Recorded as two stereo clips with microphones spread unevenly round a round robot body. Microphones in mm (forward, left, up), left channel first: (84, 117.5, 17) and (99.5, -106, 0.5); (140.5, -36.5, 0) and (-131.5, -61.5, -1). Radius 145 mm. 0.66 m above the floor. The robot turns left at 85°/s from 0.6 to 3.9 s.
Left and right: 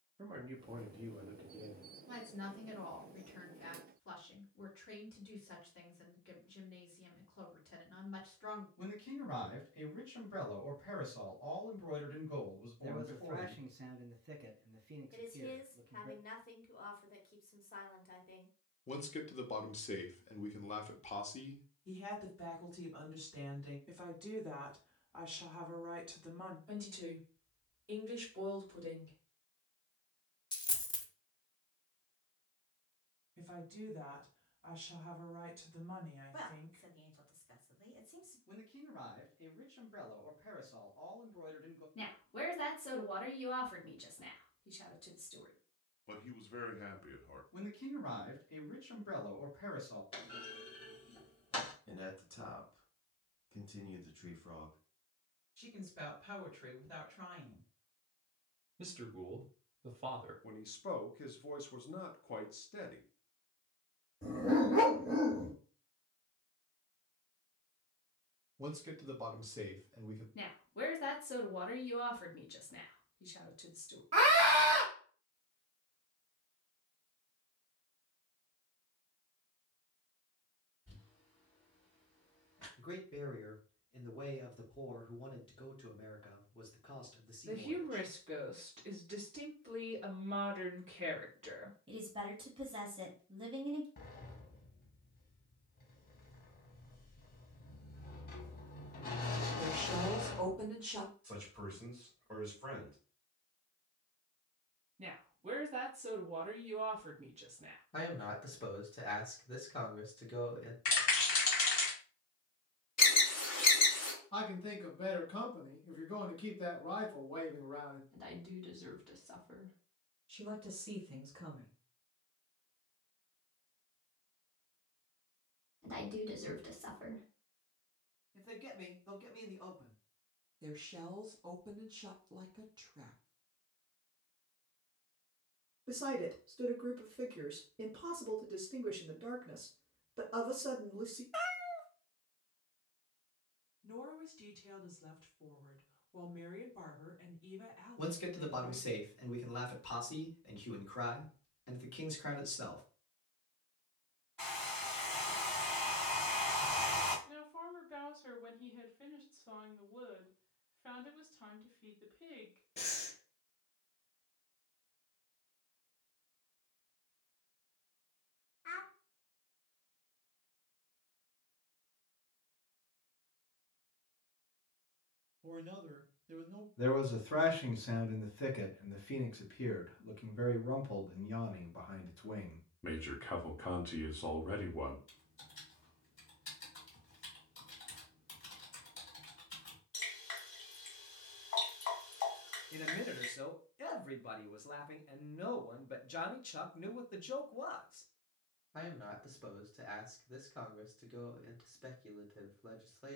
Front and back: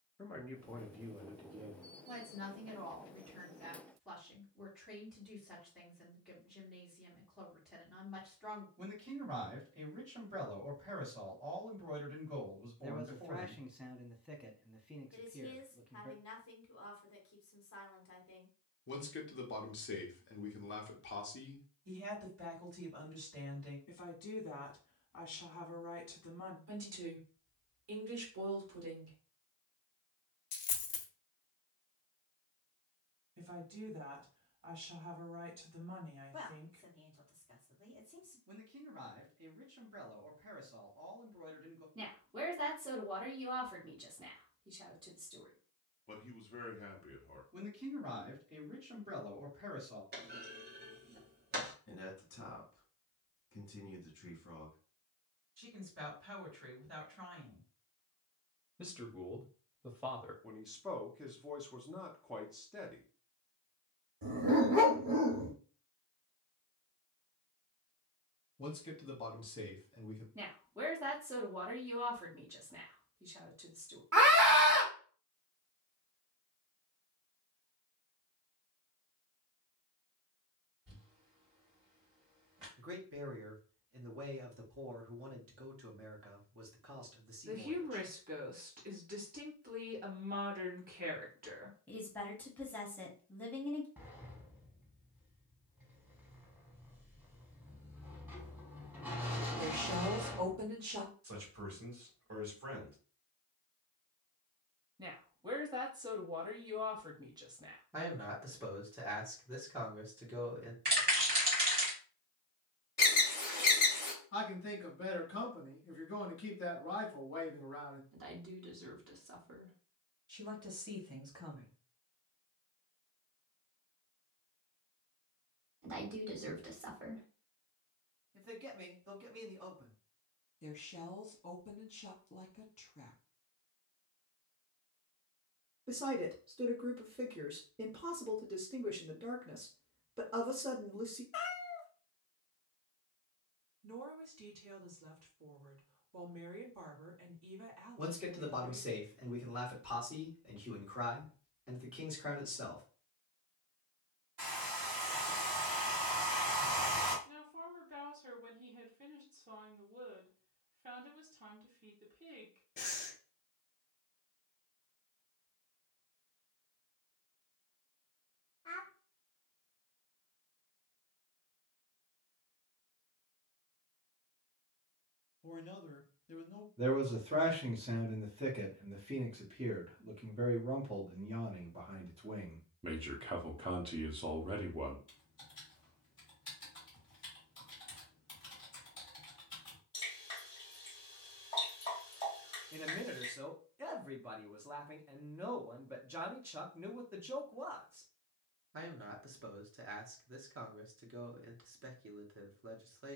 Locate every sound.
0.2 s a man speaking: 65° right, 0.5 m; by 1.9 s 175° right, 0.5 m
2.1 s a woman speaking: 105° right, 1.6 m; by 8.7 s 95° left, 1.6 m
8.8 s a man speaking: 125° left, 1.6 m
12.8 s a man speaking: 90° right, 0.7 m
15.1 s a woman speaking: 45° left, 1.1 m
18.9 s a man speaking: 40° left, 0.7 m
21.9 s a woman speaking: 160° left, 1.9 m
23.9 s a woman speaking: straight ahead, 1.1 m
26.7 s a woman speaking: 160° right, 1.4 m
30.5 s a dropped coin: 25° left, 0.8 m
33.4 s a woman speaking: 140° right, 1.6 m
36.3 s a woman speaking: 120° left, 1.2 m
38.5 s a man speaking: 155° left, 0.9 m
42.0 s a woman speaking: 135° left, 1.1 m
46.1 s a man speaking: 65° left, 0.8 m
47.5 s a man speaking: 115° left, 1.1 m
50.1 s a clunk: 155° left, 0.8 m
51.9 s a man speaking: 30° left, 1.5 m
55.6 s a woman speaking: 160° left, 1.9 m
58.8 s a man speaking: 95° right, 0.7 m
60.4 s a man speaking: 95° left, 0.6 m
64.2 s a dog barking: 160° left, 1.2 m
68.6 s a man speaking: 40° right, 1.0 m
70.3 s a woman speaking: 110° left, 0.9 m
74.1 s a scream: 140° right, 0.9 m
80.9 s crumpling: straight behind, 1.5 m
82.8 s a man speaking: 165° left, 0.9 m
87.5 s a woman speaking: 130° right, 1.3 m
91.9 s a woman speaking: 70° right, 0.9 m
94.0 s a sliding door: 105° left, 0.6 m
99.6 s a woman speaking: 170° right, 1.3 m
101.2 s a man speaking: 165° right, 1.6 m
105.0 s a woman speaking: 110° right, 0.8 m
107.9 s a man speaking: 120° left, 1.1 m
110.8 s a rattle: 125° left, 1.0 m
113.0 s an alarm: 80° left, 2 m
114.3 s a man speaking: 30° left, 1.5 m
118.1 s a woman speaking: 175° right, 1.1 m
120.3 s a woman speaking: 115° right, 1.1 m
125.8 s a woman speaking: 160° right, 1.5 m
128.3 s a man speaking: 175° left, 1.6 m
130.6 s a woman speaking: 40° right, 1.0 m
135.9 s a woman speaking: 120° right, 0.6 m
141.3 s a cat meowing: 10° left, 0.6 m
143.8 s a woman speaking: 165° left, 1.2 m
148.0 s a man speaking: 100° left, 1.2 m
154.4 s a hair dryer: straight behind, 1.8 m
157.2 s a woman speaking: straight behind, 1.1 m
162.8 s breathing: 45° left, 0.8 m
168.7 s a child speaking: 75° left, 0.6 m
175.4 s a man speaking: 50° right, 0.6 m
176.8 s a man speaking: 120° left, 0.8 m
182.8 s a man speaking: 165° left, 0.5 m
185.1 s typing on a keyboard: 80° left, 1.8 m
189.9 s dripping: 80° left, 1.6 m
192.7 s a man speaking: 110° left, 0.5 m
198.7 s a man speaking: 170° right, 0.7 m